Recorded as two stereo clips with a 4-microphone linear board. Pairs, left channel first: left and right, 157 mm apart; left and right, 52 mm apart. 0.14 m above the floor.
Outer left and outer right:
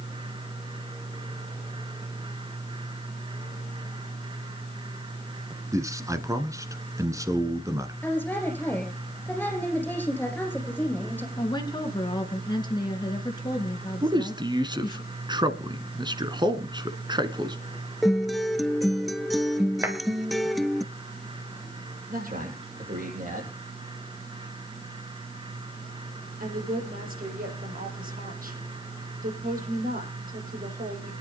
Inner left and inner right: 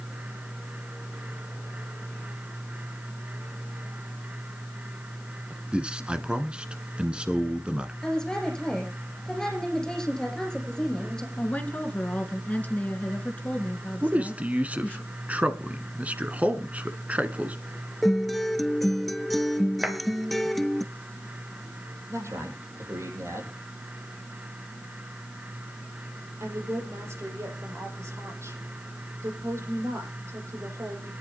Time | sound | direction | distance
5.7 | a man speaking | 20° right (ahead or behind) | 1.3 m
8.0 | a woman speaking | 10° left (ahead or behind) | 7.5 m
11.4 | a woman speaking | 30° left (ahead or behind) | 2 m
14.0 | a man speaking | 30° right (ahead or behind) | 1.3 m
18.0 | a guitar | centre (ahead or behind) | 0.8 m
19.8 | a clap | 15° right (ahead or behind) | 2 m
22.1 | a man speaking | 65° right (ahead or behind) | 5.5 m
26.4 | a woman speaking | 65° right (ahead or behind) | 6 m